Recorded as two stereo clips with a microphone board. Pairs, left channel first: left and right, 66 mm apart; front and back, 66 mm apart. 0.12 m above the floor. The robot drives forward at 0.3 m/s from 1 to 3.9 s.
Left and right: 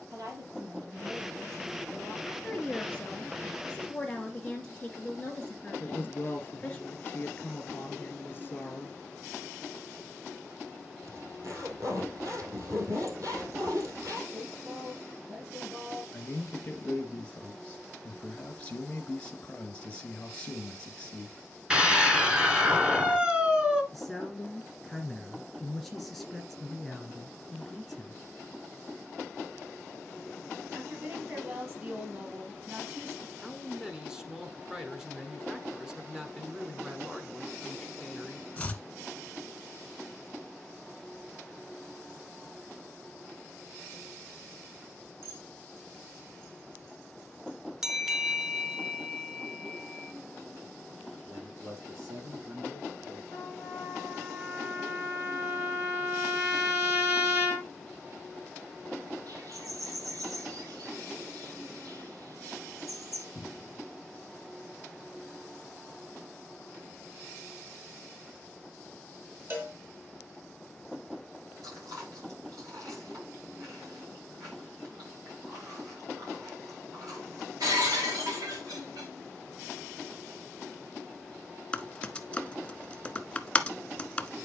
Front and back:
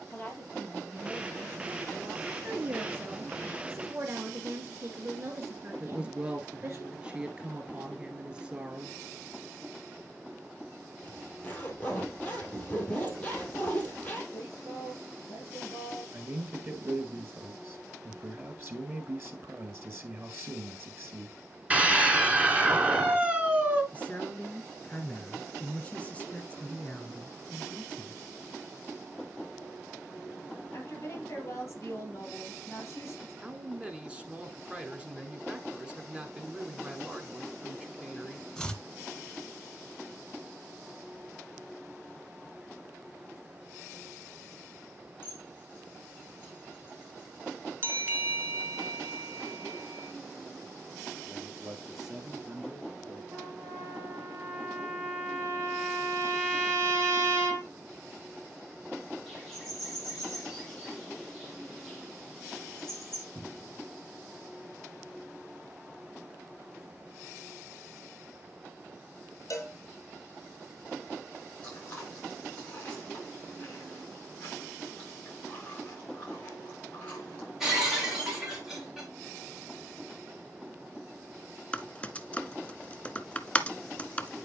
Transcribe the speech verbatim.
But I would think that it's bored hour began to take little notice of her. It was well for him that she had come upon him in his sorrow. I mean to get rid of you folks, and perhaps you may be surprised to see how soon I succeed. The sounding chimera, in which he suspects the reality, completes him. After bidding farewell to the old noble, Malchus... How many small proprietors and manufacturers have not been ruined by large ones through chicanery?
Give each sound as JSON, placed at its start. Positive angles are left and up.
{"t": 0.1, "sound": "a woman speaking", "azimuth_deg": -70, "distance_m": 3.5}
{"t": 2.2, "sound": "a woman speaking", "azimuth_deg": 150, "distance_m": 1.3}
{"t": 5.8, "sound": "a woman speaking", "azimuth_deg": 120, "distance_m": 1.6}
{"t": 11.0, "sound": "a zipper", "azimuth_deg": -65, "distance_m": 2.0}
{"t": 14.3, "sound": "a woman speaking", "azimuth_deg": -35, "distance_m": 3.5}
{"t": 16.1, "sound": "a man speaking", "azimuth_deg": 150, "distance_m": 1.4}
{"t": 21.7, "sound": "a scream", "azimuth_deg": -140, "distance_m": 1.5}
{"t": 23.9, "sound": "a man speaking", "azimuth_deg": 0, "distance_m": 1.8}
{"t": 30.7, "sound": "a woman speaking", "azimuth_deg": -40, "distance_m": 3.0}
{"t": 33.4, "sound": "a man speaking", "azimuth_deg": -145, "distance_m": 1.0}
{"t": 38.6, "sound": "chopping", "azimuth_deg": 60, "distance_m": 1.0}
{"t": 45.2, "sound": "dishes clattering", "azimuth_deg": -45, "distance_m": 4.5}
{"t": 47.8, "sound": "a bell", "azimuth_deg": -170, "distance_m": 0.7}
{"t": 51.2, "sound": "a man speaking", "azimuth_deg": -95, "distance_m": 3.0}
{"t": 53.3, "sound": "a trumpet", "azimuth_deg": -130, "distance_m": 3.0}
{"t": 59.3, "sound": "a bird", "azimuth_deg": -85, "distance_m": 3.0}
{"t": 63.4, "sound": "a cupboard door", "azimuth_deg": 95, "distance_m": 1.1}
{"t": 69.5, "sound": "a cowbell", "azimuth_deg": -35, "distance_m": 1.5}
{"t": 71.6, "sound": "chewing", "azimuth_deg": -65, "distance_m": 7.0}
{"t": 77.6, "sound": "breaking glass", "azimuth_deg": -95, "distance_m": 3.0}
{"t": 81.7, "sound": "typing on a keyboard", "azimuth_deg": 40, "distance_m": 0.6}